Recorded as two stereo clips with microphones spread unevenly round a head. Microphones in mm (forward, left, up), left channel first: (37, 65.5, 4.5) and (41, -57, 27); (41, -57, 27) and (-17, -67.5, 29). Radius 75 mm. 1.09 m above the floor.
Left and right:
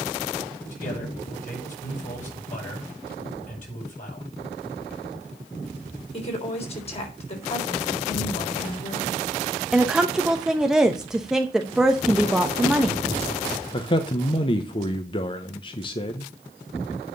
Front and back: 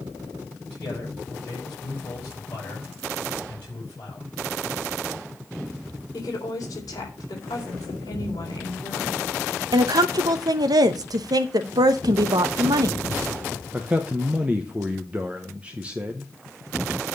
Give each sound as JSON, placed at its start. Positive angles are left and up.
{"t": 0.6, "sound": "a man speaking", "azimuth_deg": 85, "distance_m": 6.5}
{"t": 6.1, "sound": "a woman speaking", "azimuth_deg": 60, "distance_m": 3.5}
{"t": 9.7, "sound": "a woman speaking", "azimuth_deg": -175, "distance_m": 0.8}
{"t": 13.7, "sound": "a man speaking", "azimuth_deg": 120, "distance_m": 0.7}